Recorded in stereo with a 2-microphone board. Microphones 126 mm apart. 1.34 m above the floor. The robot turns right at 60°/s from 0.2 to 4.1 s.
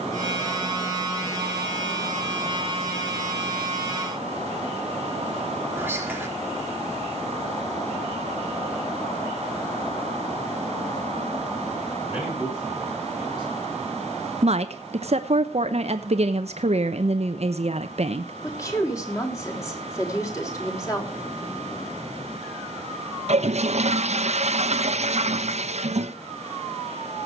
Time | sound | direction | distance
5.8 | whispering | 20° right (ahead or behind) | 3.5 m
12.1 | a man speaking | 45° left (ahead or behind) | 8.5 m
14.4 | a woman speaking | 60° right (ahead or behind) | 0.9 m
18.4 | a woman speaking | 25° left (ahead or behind) | 4 m
23.3 | a toilet flushing | 60° right (ahead or behind) | 0.9 m